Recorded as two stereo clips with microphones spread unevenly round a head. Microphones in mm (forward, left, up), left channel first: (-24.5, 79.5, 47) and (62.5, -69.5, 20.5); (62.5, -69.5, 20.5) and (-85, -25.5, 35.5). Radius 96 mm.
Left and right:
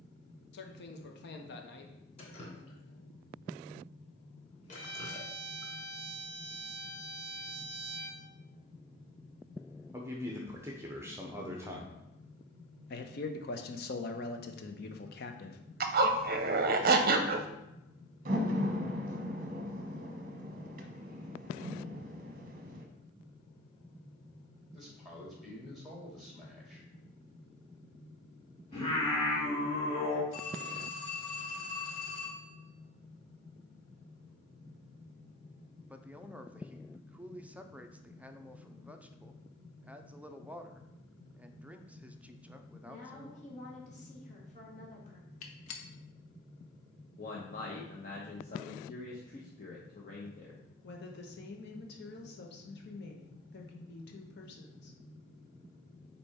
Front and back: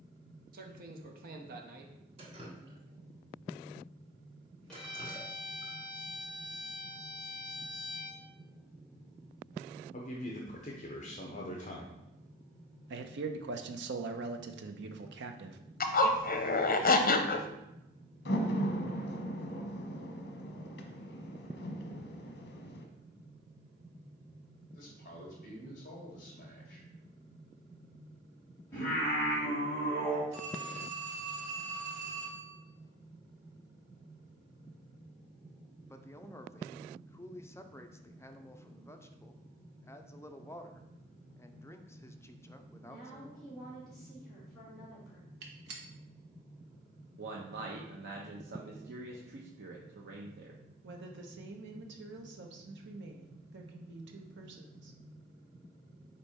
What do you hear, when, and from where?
0.5 s a man speaking: 140° left, 0.9 m
2.2 s dripping: 140° left, 0.9 m
4.7 s a violin: 70° left, 1.6 m
9.9 s a man speaking: 5° left, 0.8 m
12.9 s a man speaking: 160° left, 0.6 m
15.8 s a zipper: 35° right, 0.7 m
18.2 s a door slam: 15° right, 0.9 m
24.7 s a man speaking: 30° left, 2.5 m
28.7 s singing: 65° left, 2.5 m
30.3 s a phone ringing: 125° left, 3 m
35.9 s a man speaking: 20° right, 0.5 m
42.9 s a woman speaking: 70° left, 2 m
45.4 s a gunshot: 130° left, 1.0 m
47.2 s a man speaking: 170° left, 0.8 m
50.8 s a woman speaking: 155° left, 1.0 m